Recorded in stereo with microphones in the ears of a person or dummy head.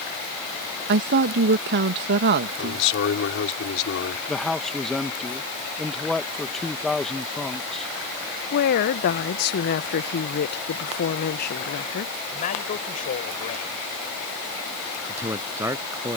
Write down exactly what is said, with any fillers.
I thought you were Count Ferralti. I'm sorry, my husband is not. The house was empty and to let for two thousand francs. Ware died soon after he writ the before-mentioned letter. Magical control of rain. Into a dark corridor.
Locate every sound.
0.9 s a woman speaking: 55° right (ahead or behind)
2.6 s a man speaking: 70° left (ahead or behind)
4.3 s a man speaking: centre (ahead or behind)
8.5 s a woman speaking: 55° left (ahead or behind)
12.3 s a man speaking: 45° left (ahead or behind)
15.1 s a man speaking: 15° right (ahead or behind)